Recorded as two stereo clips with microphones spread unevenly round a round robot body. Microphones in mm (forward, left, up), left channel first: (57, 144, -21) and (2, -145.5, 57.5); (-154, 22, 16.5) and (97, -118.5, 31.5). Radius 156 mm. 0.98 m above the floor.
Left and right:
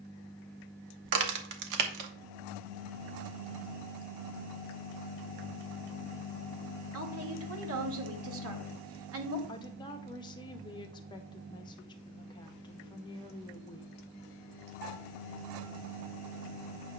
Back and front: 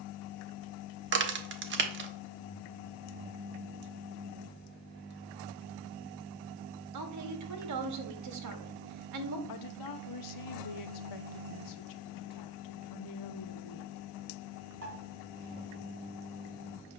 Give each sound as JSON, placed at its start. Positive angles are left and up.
{"t": 1.1, "sound": "a crack", "azimuth_deg": -80, "distance_m": 1.2}
{"t": 6.9, "sound": "a woman speaking", "azimuth_deg": -55, "distance_m": 1.9}
{"t": 9.5, "sound": "a woman speaking", "azimuth_deg": 150, "distance_m": 0.9}
{"t": 14.8, "sound": "a pop", "azimuth_deg": -75, "distance_m": 5.0}